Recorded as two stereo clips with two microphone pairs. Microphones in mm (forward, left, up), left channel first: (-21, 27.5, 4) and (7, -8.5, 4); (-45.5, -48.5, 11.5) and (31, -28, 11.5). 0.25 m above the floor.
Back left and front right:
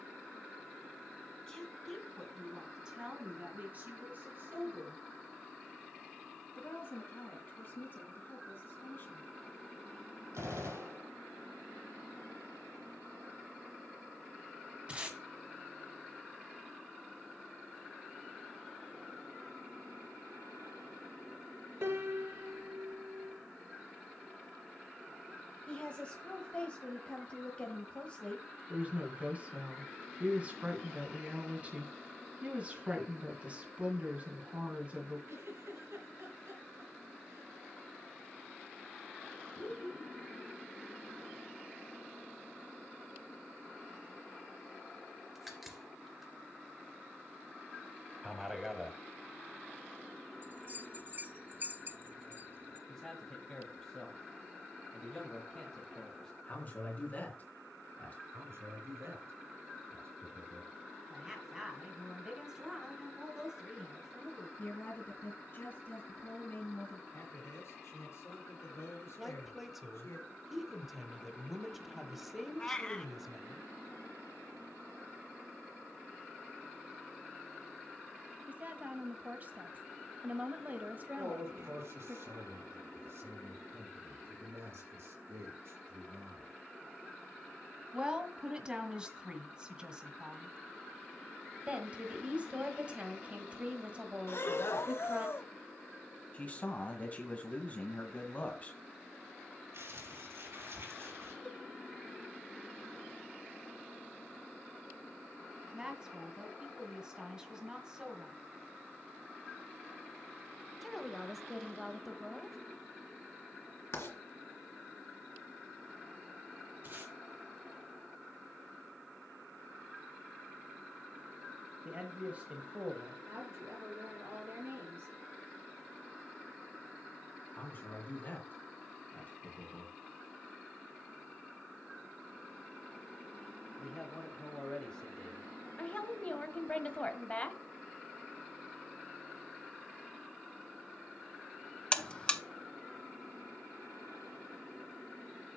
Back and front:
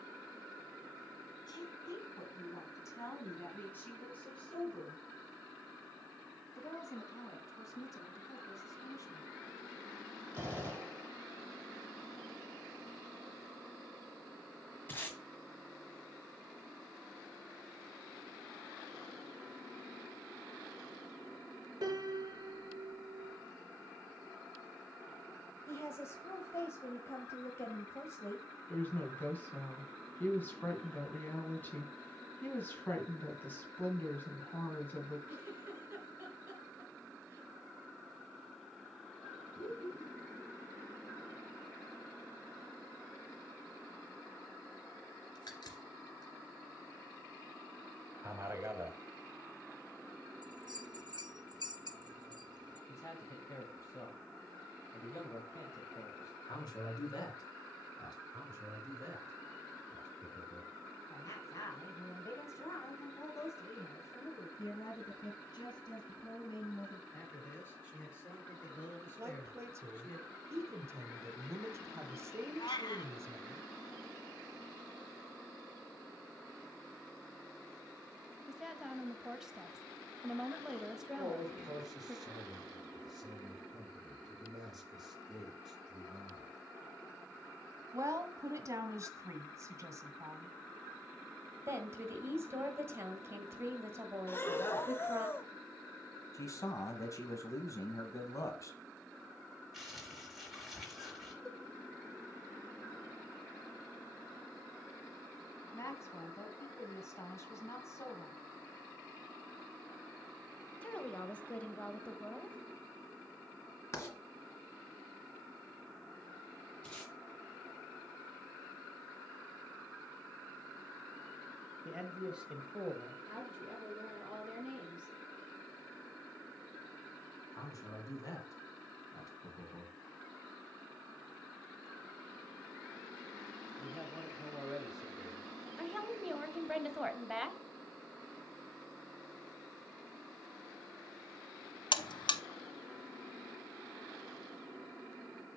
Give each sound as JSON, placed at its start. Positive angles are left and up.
{"t": 1.5, "sound": "a woman speaking", "azimuth_deg": -160, "distance_m": 2.5}
{"t": 6.5, "sound": "a woman speaking", "azimuth_deg": 160, "distance_m": 2.5}
{"t": 10.3, "sound": "a gunshot", "azimuth_deg": -50, "distance_m": 4.5}
{"t": 14.9, "sound": "tape being pulled", "azimuth_deg": -110, "distance_m": 2.0}
{"t": 21.8, "sound": "a piano", "azimuth_deg": -20, "distance_m": 1.2}
{"t": 25.7, "sound": "a woman speaking", "azimuth_deg": 175, "distance_m": 1.3}
{"t": 28.7, "sound": "a woman speaking", "azimuth_deg": -105, "distance_m": 2.5}
{"t": 35.3, "sound": "a giggle", "azimuth_deg": -50, "distance_m": 4.0}
{"t": 39.6, "sound": "laughter", "azimuth_deg": 115, "distance_m": 3.0}
{"t": 45.4, "sound": "a crack", "azimuth_deg": -140, "distance_m": 2.5}
{"t": 48.2, "sound": "a man speaking", "azimuth_deg": 35, "distance_m": 1.1}
{"t": 50.4, "sound": "a bell", "azimuth_deg": -5, "distance_m": 0.6}
{"t": 52.9, "sound": "a man speaking", "azimuth_deg": -165, "distance_m": 1.9}
{"t": 56.4, "sound": "a man speaking", "azimuth_deg": 180, "distance_m": 3.0}
{"t": 58.3, "sound": "a man speaking", "azimuth_deg": -45, "distance_m": 3.0}
{"t": 61.1, "sound": "a woman speaking", "azimuth_deg": -125, "distance_m": 2.0}
{"t": 64.6, "sound": "a woman speaking", "azimuth_deg": 170, "distance_m": 4.0}
{"t": 67.1, "sound": "a man speaking", "azimuth_deg": 135, "distance_m": 3.0}
{"t": 69.2, "sound": "a woman speaking", "azimuth_deg": 35, "distance_m": 1.1}
{"t": 72.6, "sound": "a cat meowing", "azimuth_deg": -165, "distance_m": 1.0}
{"t": 78.5, "sound": "a woman speaking", "azimuth_deg": -65, "distance_m": 1.3}
{"t": 81.2, "sound": "a man speaking", "azimuth_deg": -75, "distance_m": 4.5}
{"t": 87.9, "sound": "a woman speaking", "azimuth_deg": 10, "distance_m": 1.5}
{"t": 91.7, "sound": "a woman speaking", "azimuth_deg": -10, "distance_m": 1.7}
{"t": 94.3, "sound": "breathing", "azimuth_deg": 140, "distance_m": 0.6}
{"t": 96.3, "sound": "a man speaking", "azimuth_deg": 170, "distance_m": 1.5}
{"t": 99.7, "sound": "crumpling", "azimuth_deg": -75, "distance_m": 4.5}
{"t": 101.5, "sound": "a cowbell", "azimuth_deg": 120, "distance_m": 1.4}
{"t": 105.7, "sound": "a woman speaking", "azimuth_deg": -125, "distance_m": 2.0}
{"t": 110.8, "sound": "a woman speaking", "azimuth_deg": -145, "distance_m": 0.9}
{"t": 113.9, "sound": "writing", "azimuth_deg": 145, "distance_m": 2.5}
{"t": 116.8, "sound": "tape being pulled", "azimuth_deg": -90, "distance_m": 3.5}
{"t": 121.8, "sound": "a man speaking", "azimuth_deg": -55, "distance_m": 1.1}
{"t": 123.3, "sound": "a woman speaking", "azimuth_deg": -70, "distance_m": 3.5}
{"t": 127.5, "sound": "a man speaking", "azimuth_deg": 165, "distance_m": 3.0}
{"t": 133.8, "sound": "a man speaking", "azimuth_deg": 85, "distance_m": 1.4}
{"t": 135.8, "sound": "a woman speaking", "azimuth_deg": 95, "distance_m": 1.2}
{"t": 141.9, "sound": "a buzzer", "azimuth_deg": -165, "distance_m": 0.6}